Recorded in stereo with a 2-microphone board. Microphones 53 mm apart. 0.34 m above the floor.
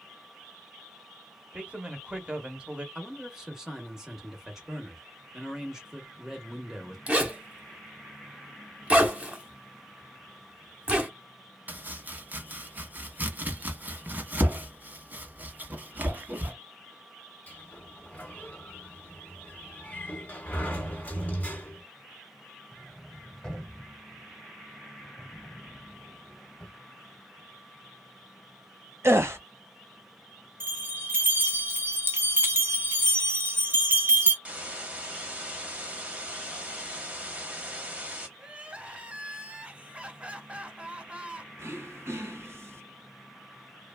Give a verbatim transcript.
Bake them in a quick oven until they... I wonder if Sir Simon sent him to fetch Bernard and arranged the Red Window with... Ugh.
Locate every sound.
1.5 s a man speaking: 20° right (ahead or behind), 0.9 m
3.0 s a man speaking: 10° right (ahead or behind), 0.8 m
7.1 s a zipper: 25° right (ahead or behind), 0.9 m
11.7 s chopping: 35° right (ahead or behind), 0.7 m
17.5 s a sliding door: 30° left (ahead or behind), 1.0 m
22.7 s a sliding door: 10° left (ahead or behind), 0.6 m
29.0 s a gasp: 60° right (ahead or behind), 0.7 m
30.6 s a bell: 45° right (ahead or behind), 0.8 m
34.5 s a hiss: 25° right (ahead or behind), 0.8 m
38.4 s crying: 25° right (ahead or behind), 0.5 m
41.6 s throat clearing: 50° right (ahead or behind), 1.2 m